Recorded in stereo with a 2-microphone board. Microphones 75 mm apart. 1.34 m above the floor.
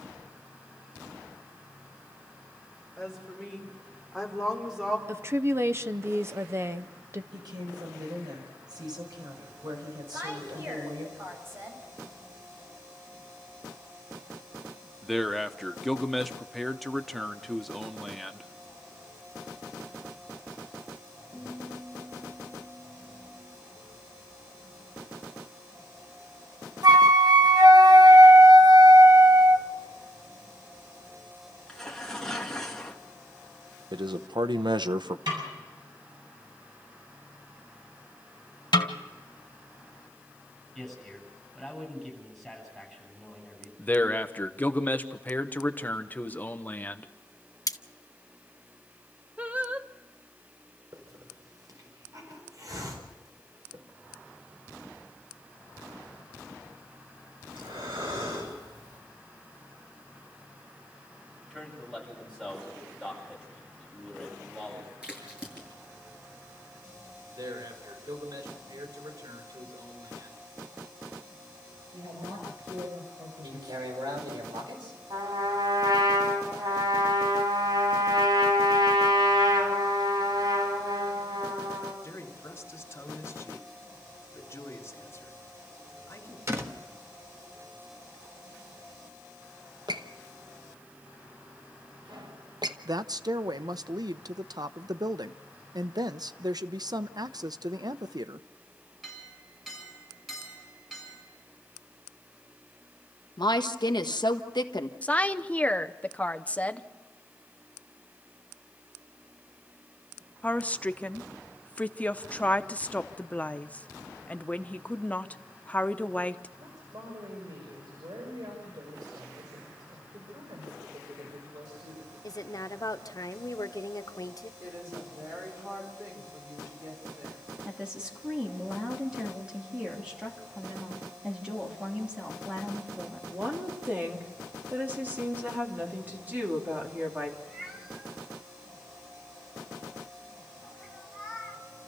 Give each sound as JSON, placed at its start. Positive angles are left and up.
{"t": 3.0, "sound": "a woman speaking", "side_deg": -5, "distance_m": 5.0}
{"t": 5.1, "sound": "a woman speaking", "side_deg": -35, "distance_m": 0.8}
{"t": 7.3, "sound": "a woman speaking", "side_deg": -65, "distance_m": 5.0}
{"t": 10.1, "sound": "a woman speaking", "side_deg": -35, "distance_m": 8.0}
{"t": 15.0, "sound": "a man speaking", "side_deg": 0, "distance_m": 0.7}
{"t": 21.3, "sound": "a guitar", "side_deg": -15, "distance_m": 7.0}
{"t": 26.8, "sound": "a flute", "side_deg": -60, "distance_m": 1.2}
{"t": 31.7, "sound": "tearing paper", "side_deg": 5, "distance_m": 2.0}
{"t": 33.9, "sound": "a man speaking", "side_deg": -75, "distance_m": 0.8}
{"t": 35.3, "sound": "a snare drum", "side_deg": -70, "distance_m": 8.0}
{"t": 38.7, "sound": "a snare drum", "side_deg": 75, "distance_m": 1.8}
{"t": 40.8, "sound": "a man speaking", "side_deg": 0, "distance_m": 8.0}
{"t": 43.8, "sound": "a man speaking", "side_deg": 20, "distance_m": 1.2}
{"t": 47.7, "sound": "cutlery clinking", "side_deg": 50, "distance_m": 0.7}
{"t": 49.4, "sound": "singing", "side_deg": -20, "distance_m": 0.8}
{"t": 50.9, "sound": "a hiss", "side_deg": -55, "distance_m": 4.0}
{"t": 57.5, "sound": "breathing", "side_deg": -85, "distance_m": 7.0}
{"t": 61.4, "sound": "a man speaking", "side_deg": -15, "distance_m": 9.0}
{"t": 65.0, "sound": "a crack", "side_deg": -15, "distance_m": 8.5}
{"t": 67.3, "sound": "a man speaking", "side_deg": -75, "distance_m": 5.0}
{"t": 71.9, "sound": "a man speaking", "side_deg": -60, "distance_m": 5.0}
{"t": 73.4, "sound": "a man speaking", "side_deg": -85, "distance_m": 5.0}
{"t": 75.1, "sound": "a trumpet", "side_deg": -70, "distance_m": 5.5}
{"t": 82.0, "sound": "a man speaking", "side_deg": 35, "distance_m": 3.0}
{"t": 86.5, "sound": "a door slam", "side_deg": -40, "distance_m": 1.6}
{"t": 89.9, "sound": "a squeak", "side_deg": -70, "distance_m": 1.0}
{"t": 92.8, "sound": "a woman speaking", "side_deg": -60, "distance_m": 0.7}
{"t": 99.0, "sound": "a clink", "side_deg": -5, "distance_m": 7.5}
{"t": 103.4, "sound": "a woman speaking", "side_deg": 70, "distance_m": 1.3}
{"t": 105.0, "sound": "a woman speaking", "side_deg": 20, "distance_m": 0.9}
{"t": 110.4, "sound": "a woman speaking", "side_deg": 20, "distance_m": 0.7}
{"t": 116.6, "sound": "a woman speaking", "side_deg": -75, "distance_m": 6.5}
{"t": 122.2, "sound": "a woman speaking", "side_deg": 50, "distance_m": 1.0}
{"t": 124.6, "sound": "a woman speaking", "side_deg": -35, "distance_m": 5.0}
{"t": 127.7, "sound": "a woman speaking", "side_deg": -15, "distance_m": 3.0}
{"t": 133.3, "sound": "a woman speaking", "side_deg": -25, "distance_m": 3.0}
{"t": 137.4, "sound": "a cat meowing", "side_deg": -10, "distance_m": 2.5}